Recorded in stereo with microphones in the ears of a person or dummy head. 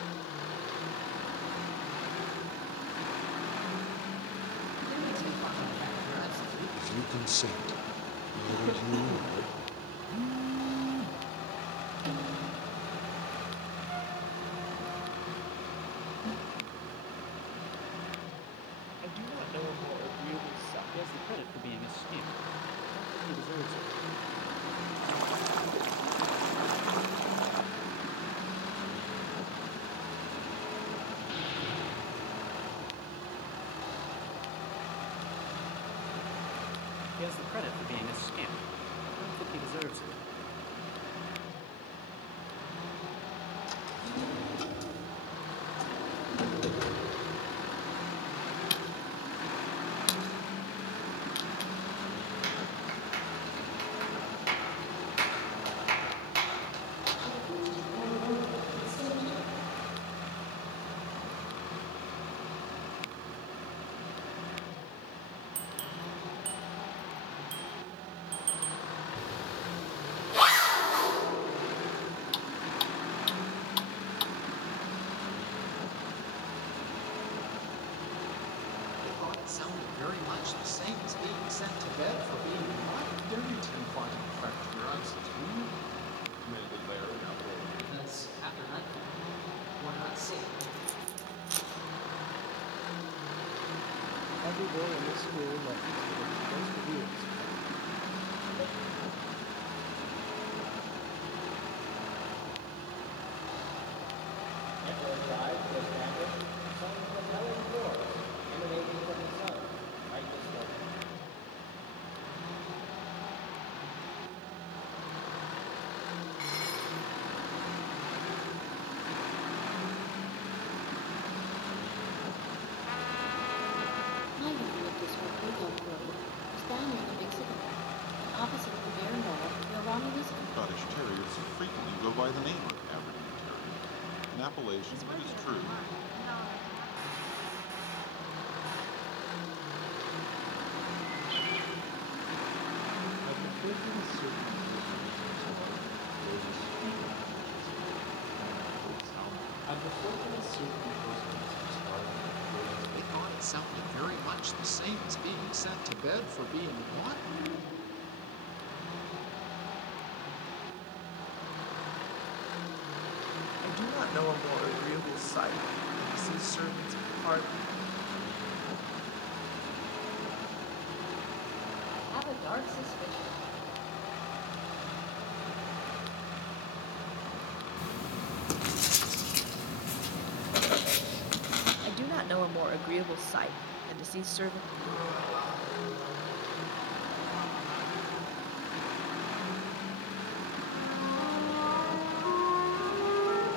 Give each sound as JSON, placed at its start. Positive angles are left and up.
{"t": 4.8, "sound": "a man speaking", "side_deg": -70, "distance_m": 3.0}
{"t": 6.8, "sound": "a man speaking", "side_deg": 60, "distance_m": 0.6}
{"t": 8.5, "sound": "a cough", "side_deg": -65, "distance_m": 1.2}
{"t": 10.1, "sound": "a phone buzzing", "side_deg": -50, "distance_m": 1.2}
{"t": 12.1, "sound": "a snare drum", "side_deg": -45, "distance_m": 3.0}
{"t": 13.9, "sound": "a flute", "side_deg": -35, "distance_m": 3.5}
{"t": 16.2, "sound": "a snare drum", "side_deg": 30, "distance_m": 4.0}
{"t": 19.0, "sound": "a woman speaking", "side_deg": -40, "distance_m": 0.8}
{"t": 20.9, "sound": "a man speaking", "side_deg": 45, "distance_m": 0.6}
{"t": 25.0, "sound": "boiling", "side_deg": -80, "distance_m": 0.5}
{"t": 31.1, "sound": "a door slam", "side_deg": 55, "distance_m": 8.5}
{"t": 37.2, "sound": "a man speaking", "side_deg": -10, "distance_m": 1.1}
{"t": 43.7, "sound": "a drawer", "side_deg": 80, "distance_m": 5.0}
{"t": 48.7, "sound": "a camera shutter", "side_deg": 20, "distance_m": 0.8}
{"t": 52.4, "sound": "a clap", "side_deg": -50, "distance_m": 4.0}
{"t": 57.2, "sound": "a woman speaking", "side_deg": -10, "distance_m": 9.0}
{"t": 65.5, "sound": "a bell", "side_deg": -65, "distance_m": 0.9}
{"t": 69.2, "sound": "a zipper", "side_deg": 5, "distance_m": 6.5}
{"t": 72.3, "sound": "cutlery clinking", "side_deg": 25, "distance_m": 0.8}
{"t": 79.0, "sound": "a woman speaking", "side_deg": -85, "distance_m": 4.0}
{"t": 83.2, "sound": "a man speaking", "side_deg": -15, "distance_m": 2.0}
{"t": 87.8, "sound": "a man speaking", "side_deg": -15, "distance_m": 4.0}
{"t": 90.6, "sound": "tape being pulled", "side_deg": -60, "distance_m": 2.0}
{"t": 94.4, "sound": "a man speaking", "side_deg": -20, "distance_m": 0.6}
{"t": 98.6, "sound": "a cowbell", "side_deg": 70, "distance_m": 0.9}
{"t": 104.8, "sound": "a man speaking", "side_deg": -30, "distance_m": 3.5}
{"t": 116.4, "sound": "dishes clattering", "side_deg": 25, "distance_m": 2.5}
{"t": 122.9, "sound": "a trumpet", "side_deg": 60, "distance_m": 1.4}
{"t": 124.4, "sound": "a woman speaking", "side_deg": 20, "distance_m": 2.5}
{"t": 130.6, "sound": "a man speaking", "side_deg": 75, "distance_m": 1.0}
{"t": 134.9, "sound": "a woman speaking", "side_deg": -80, "distance_m": 1.0}
{"t": 137.0, "sound": "a gunshot", "side_deg": -15, "distance_m": 0.6}
{"t": 141.0, "sound": "a bird", "side_deg": -30, "distance_m": 1.0}
{"t": 143.2, "sound": "a man speaking", "side_deg": -60, "distance_m": 1.2}
{"t": 149.7, "sound": "a man speaking", "side_deg": 35, "distance_m": 4.5}
{"t": 152.9, "sound": "a woman speaking", "side_deg": -65, "distance_m": 0.9}
{"t": 157.3, "sound": "a shout", "side_deg": 80, "distance_m": 9.5}
{"t": 163.6, "sound": "a woman speaking", "side_deg": 65, "distance_m": 1.5}
{"t": 171.9, "sound": "a man speaking", "side_deg": 20, "distance_m": 3.0}
{"t": 177.8, "sound": "writing", "side_deg": 50, "distance_m": 2.0}
{"t": 181.8, "sound": "a woman speaking", "side_deg": -55, "distance_m": 0.6}
{"t": 184.7, "sound": "laughter", "side_deg": 50, "distance_m": 10.0}
{"t": 190.6, "sound": "a flute", "side_deg": 70, "distance_m": 8.0}